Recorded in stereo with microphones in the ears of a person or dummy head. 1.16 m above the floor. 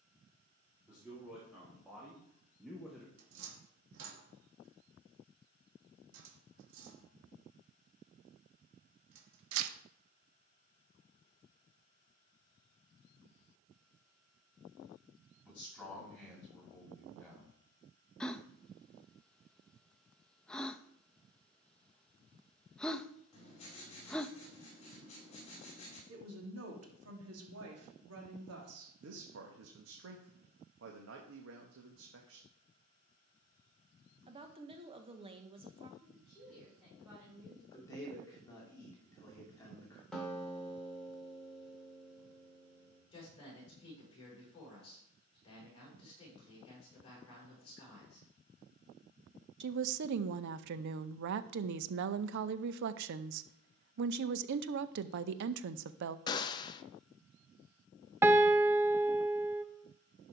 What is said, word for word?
As Gilroy found the body, knew what had but strong hands were holding him down. It was a note from his wife running thus: "This part has been strengthened by the nightly rounds of inspection." About the middle of the lane was a farm. The peculiar thing about a new... But David could not eat till he had found the car. Just then its peak appeared before us, standing out distinctly against the background of the skies. She was sitting one afternoon, wrapped in these melancholy reflections, when she was interrupted by the entrance of Bel...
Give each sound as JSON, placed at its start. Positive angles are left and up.
{"t": 0.9, "sound": "a man speaking", "side_deg": -5, "distance_m": 3.5}
{"t": 3.2, "sound": "a cupboard door", "side_deg": -70, "distance_m": 2.5}
{"t": 9.5, "sound": "tearing paper", "side_deg": -80, "distance_m": 0.8}
{"t": 15.4, "sound": "a man speaking", "side_deg": 5, "distance_m": 6.0}
{"t": 18.2, "sound": "a gasp", "side_deg": 5, "distance_m": 0.5}
{"t": 23.3, "sound": "writing", "side_deg": 30, "distance_m": 3.5}
{"t": 26.1, "sound": "a woman speaking", "side_deg": -75, "distance_m": 2.5}
{"t": 29.0, "sound": "a man speaking", "side_deg": -75, "distance_m": 1.2}
{"t": 34.3, "sound": "a woman speaking", "side_deg": -25, "distance_m": 1.2}
{"t": 36.0, "sound": "a woman speaking", "side_deg": 0, "distance_m": 4.0}
{"t": 37.7, "sound": "a man speaking", "side_deg": 15, "distance_m": 2.5}
{"t": 40.1, "sound": "a guitar", "side_deg": 0, "distance_m": 2.0}
{"t": 43.1, "sound": "a man speaking", "side_deg": 25, "distance_m": 5.0}
{"t": 49.6, "sound": "a woman speaking", "side_deg": -65, "distance_m": 0.6}
{"t": 56.3, "sound": "a gunshot", "side_deg": 30, "distance_m": 0.6}
{"t": 58.2, "sound": "a piano", "side_deg": -10, "distance_m": 0.6}